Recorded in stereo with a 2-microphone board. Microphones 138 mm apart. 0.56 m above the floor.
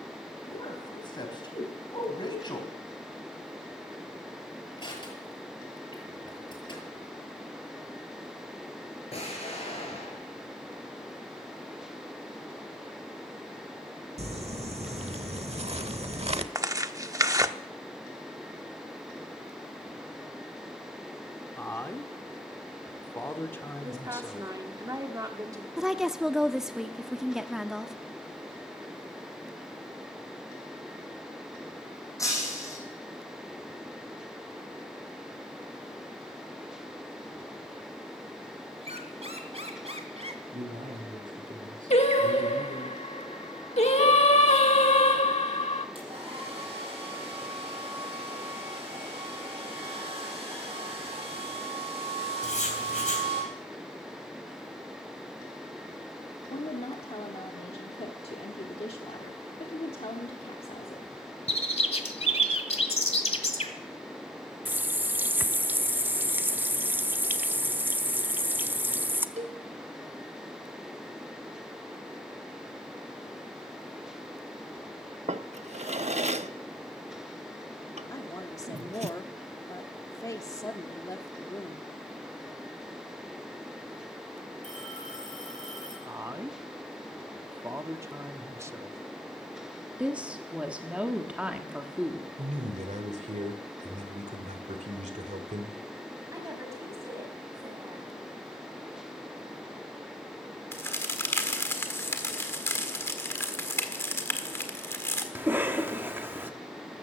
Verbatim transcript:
Footsteps too. Oh, Rachel. Father time. It's past nine, and I have not been to... But I guess we'll go this week if we can get Randolph. Suddenly left the room. I? Father Time himself. This was no time for food. He knew that I was here and that we could make cookies to help him. I never tasted it.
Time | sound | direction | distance
0.5 | a man speaking | 35° left (ahead or behind) | 3.5 m
4.8 | crushing | 35° left (ahead or behind) | 8 m
9.1 | an explosion | 45° left (ahead or behind) | 4.5 m
14.2 | crumpling | 50° right (ahead or behind) | 0.8 m
16.6 | tearing paper | 25° right (ahead or behind) | 0.7 m
21.6 | a man speaking | 15° left (ahead or behind) | 1.3 m
23.8 | a woman speaking | 25° right (ahead or behind) | 1.0 m
25.8 | a woman speaking | 5° right (ahead or behind) | 0.8 m
32.2 | breaking glass | 25° left (ahead or behind) | 7 m
38.8 | a squeak | 50° right (ahead or behind) | 2 m
40.5 | a man speaking | 80° right | 5.5 m
41.9 | singing | 50° left (ahead or behind) | 1.2 m
46.0 | a hair dryer | 40° right (ahead or behind) | 7 m
52.4 | writing | 65° left (ahead or behind) | 3.5 m
56.5 | a woman speaking | 45° left (ahead or behind) | 1.2 m
61.5 | a bird | 50° left (ahead or behind) | 1.6 m
64.7 | a running tap | 15° right (ahead or behind) | 0.6 m
69.4 | a cowbell | 60° right (ahead or behind) | 2.5 m
75.3 | a drawer | 55° right (ahead or behind) | 0.6 m
78.1 | a woman speaking | 25° left (ahead or behind) | 0.9 m
84.6 | a phone ringing | 55° left (ahead or behind) | 6.5 m
86.0 | a man speaking | 20° right (ahead or behind) | 0.7 m
90.0 | a woman speaking | 10° right (ahead or behind) | 1.2 m
92.4 | a man speaking | 60° right (ahead or behind) | 1.9 m
96.3 | a woman speaking | 20° right (ahead or behind) | 4.5 m
100.7 | a crack | 15° left (ahead or behind) | 1.6 m
105.3 | a cough | 15° right (ahead or behind) | 1.2 m